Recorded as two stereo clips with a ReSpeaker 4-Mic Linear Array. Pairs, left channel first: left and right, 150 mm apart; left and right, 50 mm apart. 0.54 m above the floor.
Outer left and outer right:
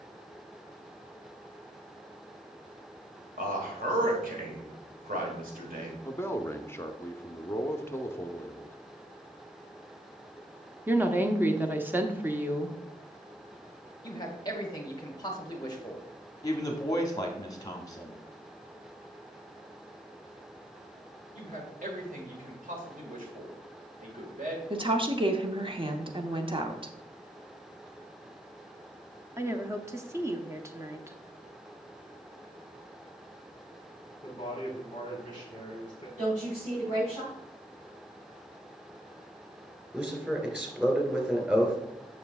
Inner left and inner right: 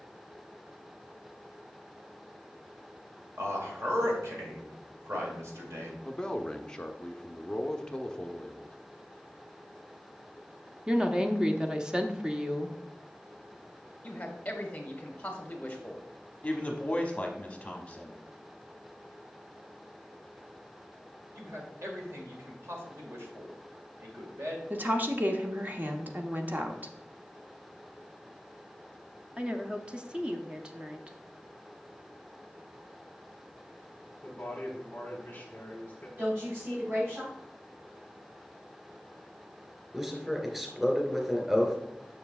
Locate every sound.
3.4 s a man speaking: 70° right (ahead or behind), 2.5 m
6.0 s a man speaking: 15° left (ahead or behind), 0.7 m
10.9 s a woman speaking: 15° right (ahead or behind), 0.8 m
14.0 s a man speaking: 25° left (ahead or behind), 1.6 m
16.4 s a woman speaking: 25° left (ahead or behind), 1.2 m
21.4 s a man speaking: 60° right (ahead or behind), 2 m
24.7 s a woman speaking: 35° right (ahead or behind), 0.9 m
29.4 s a woman speaking: 20° right (ahead or behind), 0.7 m
34.2 s a man speaking: 35° left (ahead or behind), 1.6 m
36.2 s a woman speaking: 55° right (ahead or behind), 4 m
39.9 s a man speaking: 10° right (ahead or behind), 2.0 m